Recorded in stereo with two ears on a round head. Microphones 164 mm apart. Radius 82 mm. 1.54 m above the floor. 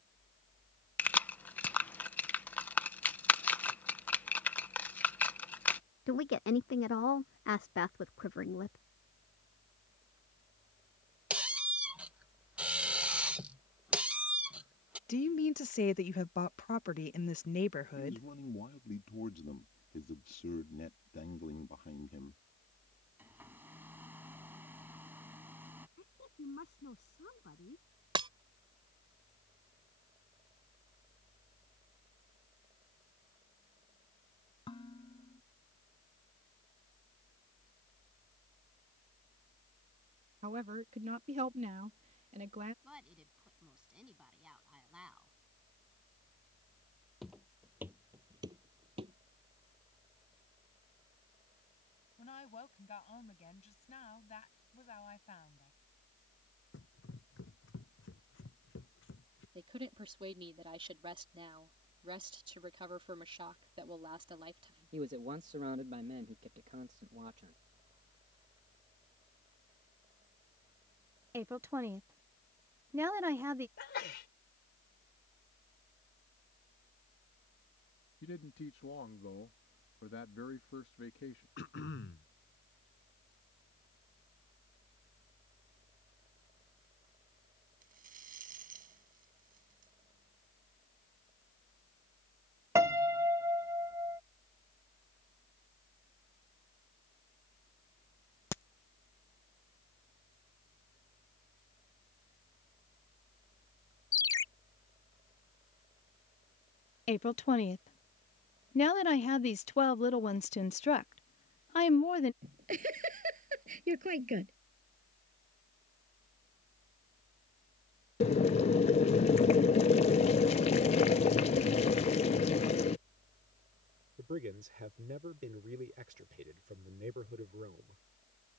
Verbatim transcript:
Don't we get anything at all? Asked Beth with quivering lip. Do you mean to say that you have bought property in this neighborhood? He was running wildly towards them, his absurd net dangling behind him. I think you must know somebody. However, it could not be helped now, and a glance. But it'd put most anybody out, I allow. When I woke and got home again just now, that was how I found it. They couldn't persuade me that I should rest now, rest to recover from a shock that will last a lifetime. He was at once surrounded by men who kept a constant watch on him. April twentieth. Now that I have the... You didn't teach long, though, for that very first vacation. April twentieth. Now that I have these twelve little ones to instruct, I am more than... You're quite good. The brigands have never been really extirpated from the neighborhood of Rome.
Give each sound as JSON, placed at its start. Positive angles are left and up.
{"t": 1.0, "sound": "keys jangling", "side_deg": 10}
{"t": 6.1, "sound": "a woman speaking", "side_deg": 65}
{"t": 11.3, "sound": "a squeak", "side_deg": -5}
{"t": 15.1, "sound": "a woman speaking", "side_deg": 45}
{"t": 18.0, "sound": "a man speaking", "side_deg": 50}
{"t": 23.2, "sound": "a hair dryer", "side_deg": -10}
{"t": 26.0, "sound": "a woman speaking", "side_deg": 65}
{"t": 28.1, "sound": "breaking glass", "side_deg": -25}
{"t": 34.7, "sound": "dishes clattering", "side_deg": 25}
{"t": 40.4, "sound": "a woman speaking", "side_deg": -40}
{"t": 42.8, "sound": "a woman speaking", "side_deg": -5}
{"t": 47.2, "sound": "footsteps", "side_deg": 0}
{"t": 52.2, "sound": "a woman speaking", "side_deg": 35}
{"t": 56.7, "sound": "running footsteps", "side_deg": 70}
{"t": 59.5, "sound": "a woman speaking", "side_deg": -30}
{"t": 64.9, "sound": "a man speaking", "side_deg": -40}
{"t": 71.3, "sound": "a woman speaking", "side_deg": -15}
{"t": 73.8, "sound": "a sneeze", "side_deg": 60}
{"t": 78.2, "sound": "a man speaking", "side_deg": 65}
{"t": 81.6, "sound": "throat clearing", "side_deg": 65}
{"t": 87.8, "sound": "a rattle", "side_deg": -50}
{"t": 92.8, "sound": "a piano", "side_deg": -15}
{"t": 98.5, "sound": "a crack", "side_deg": 15}
{"t": 104.1, "sound": "a ringtone", "side_deg": 20}
{"t": 107.1, "sound": "a woman speaking", "side_deg": 40}
{"t": 112.4, "sound": "a giggle", "side_deg": -45}
{"t": 118.2, "sound": "boiling", "side_deg": 35}
{"t": 124.2, "sound": "a man speaking", "side_deg": -45}